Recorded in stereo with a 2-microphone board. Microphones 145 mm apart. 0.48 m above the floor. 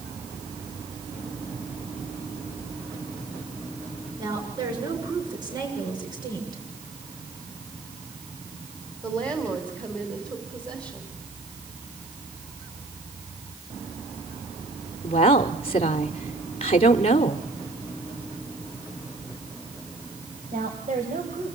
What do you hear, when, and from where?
4.2 s a woman speaking: 30° right (ahead or behind), 7.5 m
9.0 s a woman speaking: 30° right (ahead or behind), 3 m
15.0 s a woman speaking: 40° left (ahead or behind), 1.2 m
20.5 s a woman speaking: 70° right (ahead or behind), 3 m